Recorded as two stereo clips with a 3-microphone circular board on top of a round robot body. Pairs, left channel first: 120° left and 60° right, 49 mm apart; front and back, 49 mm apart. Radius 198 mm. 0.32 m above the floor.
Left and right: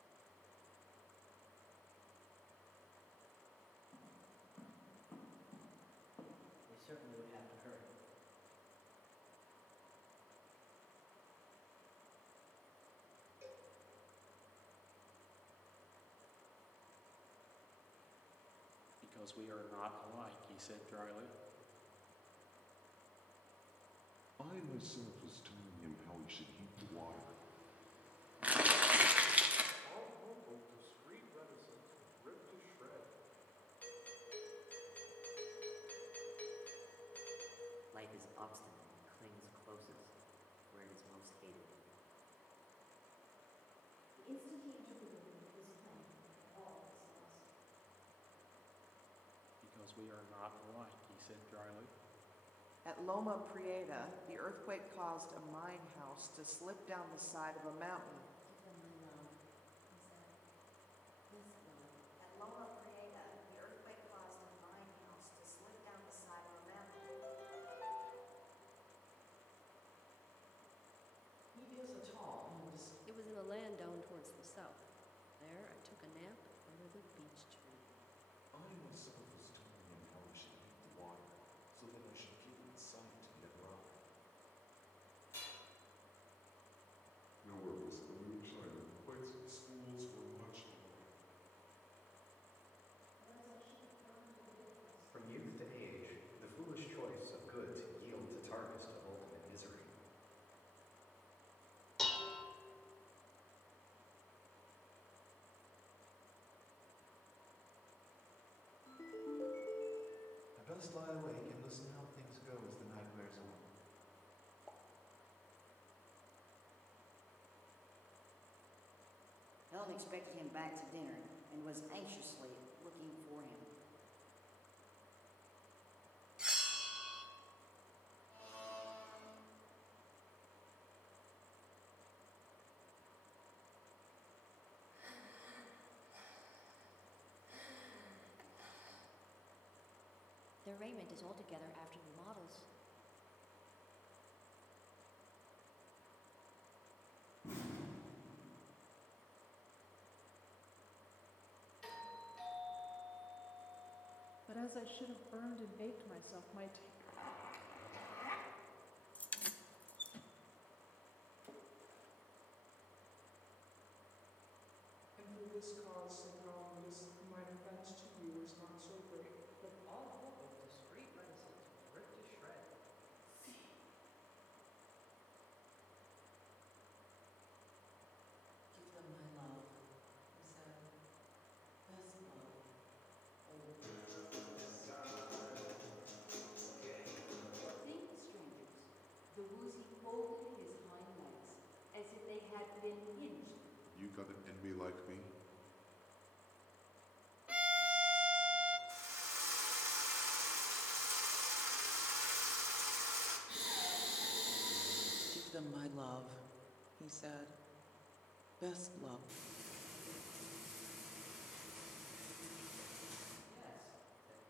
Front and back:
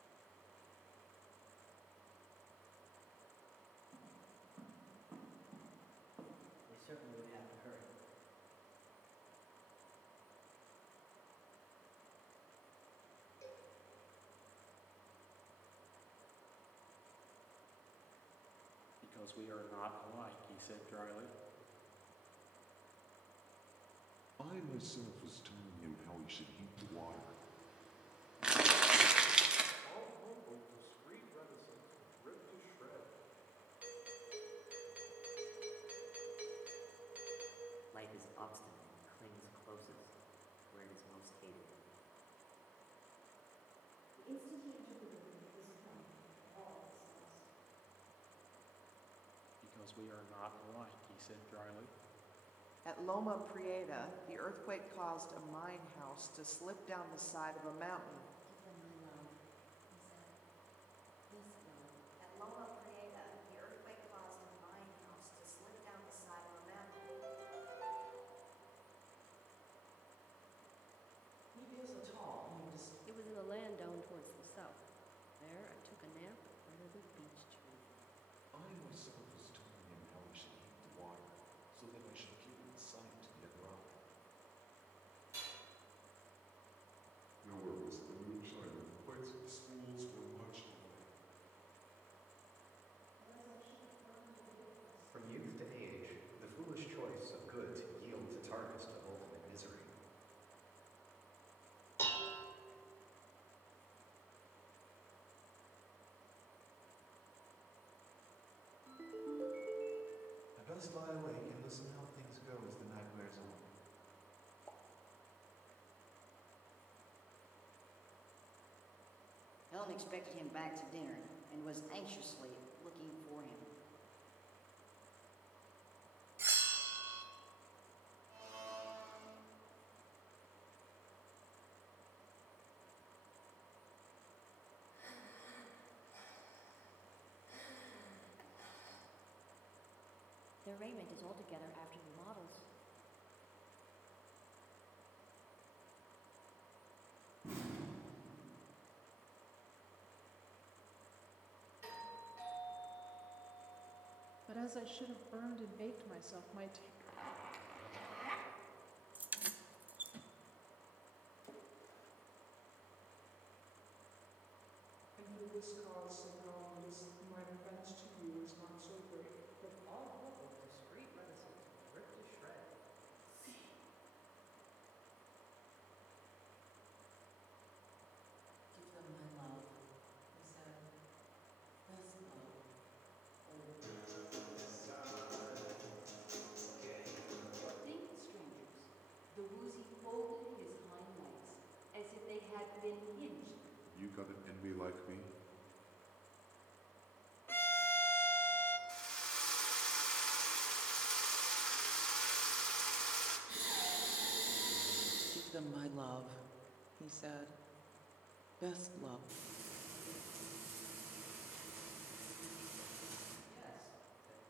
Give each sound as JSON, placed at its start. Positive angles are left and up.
{"t": 3.9, "sound": "footsteps", "azimuth_deg": 165, "distance_m": 3.5}
{"t": 6.7, "sound": "a man speaking", "azimuth_deg": -155, "distance_m": 3.0}
{"t": 13.4, "sound": "a cowbell", "azimuth_deg": -20, "distance_m": 1.0}
{"t": 19.0, "sound": "a man speaking", "azimuth_deg": 20, "distance_m": 1.3}
{"t": 24.4, "sound": "a man speaking", "azimuth_deg": -105, "distance_m": 1.1}
{"t": 26.8, "sound": "crumpling", "azimuth_deg": -110, "distance_m": 1.2}
{"t": 29.8, "sound": "a man speaking", "azimuth_deg": -25, "distance_m": 2.0}
{"t": 33.8, "sound": "a doorbell", "azimuth_deg": 145, "distance_m": 1.9}
{"t": 37.9, "sound": "a man speaking", "azimuth_deg": -30, "distance_m": 1.3}
{"t": 44.2, "sound": "a woman speaking", "azimuth_deg": 175, "distance_m": 4.0}
{"t": 49.6, "sound": "a man speaking", "azimuth_deg": -50, "distance_m": 1.0}
{"t": 52.9, "sound": "a woman speaking", "azimuth_deg": -40, "distance_m": 0.9}
{"t": 58.5, "sound": "a woman speaking", "azimuth_deg": 150, "distance_m": 3.0}
{"t": 62.2, "sound": "a woman speaking", "azimuth_deg": 135, "distance_m": 3.0}
{"t": 66.9, "sound": "a piano", "azimuth_deg": 165, "distance_m": 1.6}
{"t": 71.5, "sound": "a woman speaking", "azimuth_deg": -150, "distance_m": 4.0}
{"t": 73.1, "sound": "a woman speaking", "azimuth_deg": 40, "distance_m": 1.0}
{"t": 78.5, "sound": "a man speaking", "azimuth_deg": 120, "distance_m": 2.0}
{"t": 85.3, "sound": "hammering", "azimuth_deg": 155, "distance_m": 5.0}
{"t": 87.4, "sound": "a man speaking", "azimuth_deg": 150, "distance_m": 3.0}
{"t": 89.4, "sound": "a man speaking", "azimuth_deg": -120, "distance_m": 2.5}
{"t": 93.2, "sound": "a woman speaking", "azimuth_deg": 175, "distance_m": 3.5}
{"t": 95.1, "sound": "a man speaking", "azimuth_deg": 155, "distance_m": 2.5}
{"t": 102.0, "sound": "dishes clattering", "azimuth_deg": 35, "distance_m": 1.4}
{"t": 108.9, "sound": "a ringtone", "azimuth_deg": 130, "distance_m": 1.1}
{"t": 110.6, "sound": "a man speaking", "azimuth_deg": -175, "distance_m": 2.5}
{"t": 114.7, "sound": "a pop", "azimuth_deg": 20, "distance_m": 1.3}
{"t": 119.7, "sound": "a man speaking", "azimuth_deg": -60, "distance_m": 1.5}
{"t": 126.4, "sound": "a bell", "azimuth_deg": -135, "distance_m": 0.7}
{"t": 128.3, "sound": "a blender", "azimuth_deg": 170, "distance_m": 3.0}
{"t": 134.9, "sound": "breathing", "azimuth_deg": -30, "distance_m": 2.0}
{"t": 140.7, "sound": "a woman speaking", "azimuth_deg": 40, "distance_m": 1.0}
{"t": 147.4, "sound": "an explosion", "azimuth_deg": 145, "distance_m": 4.0}
{"t": 151.8, "sound": "a doorbell", "azimuth_deg": -160, "distance_m": 4.0}
{"t": 154.5, "sound": "a woman speaking", "azimuth_deg": 125, "distance_m": 0.9}
{"t": 157.0, "sound": "a zipper", "azimuth_deg": 90, "distance_m": 1.2}
{"t": 159.2, "sound": "keys jangling", "azimuth_deg": 155, "distance_m": 0.7}
{"t": 161.4, "sound": "a splash", "azimuth_deg": -20, "distance_m": 1.3}
{"t": 165.2, "sound": "a woman speaking", "azimuth_deg": -150, "distance_m": 5.0}
{"t": 169.8, "sound": "a man speaking", "azimuth_deg": -170, "distance_m": 3.0}
{"t": 172.9, "sound": "whispering", "azimuth_deg": 160, "distance_m": 3.0}
{"t": 178.7, "sound": "a woman speaking", "azimuth_deg": -125, "distance_m": 4.0}
{"t": 183.8, "sound": "a guitar", "azimuth_deg": 170, "distance_m": 2.0}
{"t": 187.8, "sound": "a woman speaking", "azimuth_deg": 145, "distance_m": 3.0}
{"t": 193.9, "sound": "a man speaking", "azimuth_deg": -150, "distance_m": 1.1}
{"t": 197.5, "sound": "a violin", "azimuth_deg": -5, "distance_m": 0.8}
{"t": 198.9, "sound": "a drill", "azimuth_deg": -75, "distance_m": 1.9}
{"t": 203.5, "sound": "breathing", "azimuth_deg": -125, "distance_m": 3.5}
{"t": 205.3, "sound": "a woman speaking", "azimuth_deg": -125, "distance_m": 0.9}
{"t": 209.3, "sound": "frying", "azimuth_deg": -150, "distance_m": 5.0}
{"t": 213.5, "sound": "a man speaking", "azimuth_deg": -110, "distance_m": 3.0}